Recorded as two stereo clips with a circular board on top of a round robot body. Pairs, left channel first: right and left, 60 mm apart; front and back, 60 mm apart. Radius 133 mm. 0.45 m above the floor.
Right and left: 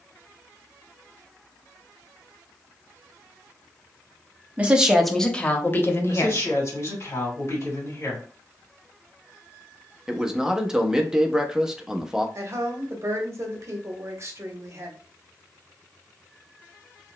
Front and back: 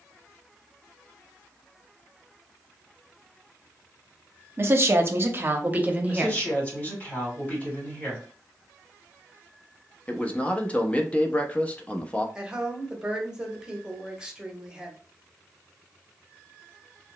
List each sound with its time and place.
4.6 s a woman speaking: 155° left, 0.9 m; by 6.4 s 110° right, 1.2 m
6.1 s a woman speaking: 60° right, 2 m
10.1 s a man speaking: 25° left, 0.8 m
12.3 s a woman speaking: 105° left, 1.0 m